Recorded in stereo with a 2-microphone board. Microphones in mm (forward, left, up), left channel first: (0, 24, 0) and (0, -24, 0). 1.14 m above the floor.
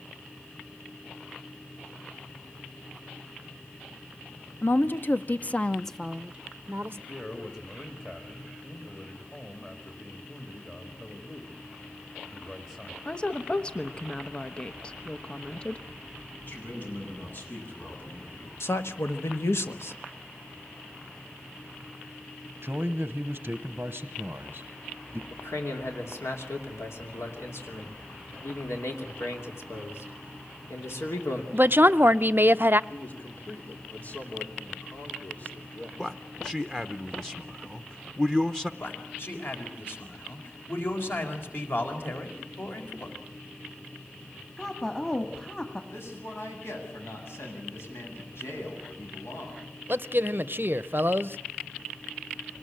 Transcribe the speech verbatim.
A moment or two of deep silence followed. Not a... Here was a Marine captain invalidated home after being wounded on Peleliu. Right side. I saw the postman come out of our gate, Will commented. Benjamin did not speak to welcome. Such would have been useless. Showing that he was taken by surprise. The cranium had been smashed open by some blunt instrument, leaving the naked brains exposed. And the cerebellum... But John Hornby may have had... A- he was completely and somewhat incongruously... But, she added with a smile, would your... Si- but, she added with a smile, would your silence be voluntary or informal? Papa, oh, Papa. This is what I get for not sending this man to jail where he belongs. Let's give him a cheer, fellows.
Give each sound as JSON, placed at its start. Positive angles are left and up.
{"t": 4.6, "sound": "a woman speaking", "side_deg": 55, "distance_m": 1.1}
{"t": 7.1, "sound": "a man speaking", "side_deg": 30, "distance_m": 2.0}
{"t": 13.1, "sound": "a woman speaking", "side_deg": 25, "distance_m": 0.8}
{"t": 16.4, "sound": "a man speaking", "side_deg": 40, "distance_m": 8.0}
{"t": 18.6, "sound": "a man speaking", "side_deg": 70, "distance_m": 1.4}
{"t": 22.6, "sound": "a man speaking", "side_deg": -45, "distance_m": 1.0}
{"t": 25.3, "sound": "a man speaking", "side_deg": 85, "distance_m": 2.5}
{"t": 31.5, "sound": "a woman speaking", "side_deg": -55, "distance_m": 0.5}
{"t": 32.9, "sound": "a man speaking", "side_deg": 40, "distance_m": 3.5}
{"t": 36.0, "sound": "a man speaking", "side_deg": 10, "distance_m": 0.8}
{"t": 38.8, "sound": "a man speaking", "side_deg": 55, "distance_m": 4.0}
{"t": 44.6, "sound": "a woman speaking", "side_deg": 15, "distance_m": 1.9}
{"t": 45.9, "sound": "a man speaking", "side_deg": 75, "distance_m": 8.5}
{"t": 49.9, "sound": "a man speaking", "side_deg": -55, "distance_m": 0.7}